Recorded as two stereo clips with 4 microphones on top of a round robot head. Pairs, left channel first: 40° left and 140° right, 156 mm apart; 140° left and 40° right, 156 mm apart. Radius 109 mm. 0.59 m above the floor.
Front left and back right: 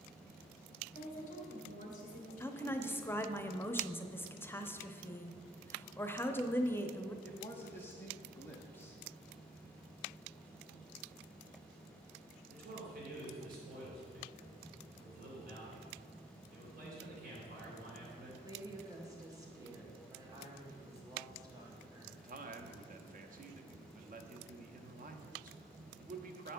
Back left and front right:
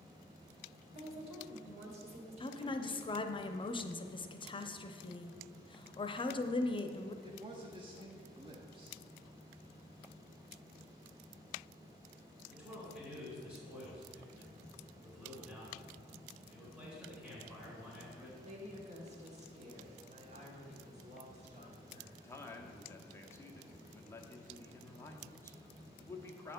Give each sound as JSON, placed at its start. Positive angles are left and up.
{"t": 0.9, "sound": "a woman speaking", "azimuth_deg": 5, "distance_m": 1.8}
{"t": 2.4, "sound": "a woman speaking", "azimuth_deg": 105, "distance_m": 0.7}
{"t": 7.2, "sound": "a man speaking", "azimuth_deg": -25, "distance_m": 0.9}
{"t": 12.5, "sound": "a man speaking", "azimuth_deg": -120, "distance_m": 3.0}
{"t": 18.4, "sound": "a woman speaking", "azimuth_deg": -75, "distance_m": 2.0}
{"t": 22.1, "sound": "a man speaking", "azimuth_deg": -145, "distance_m": 1.0}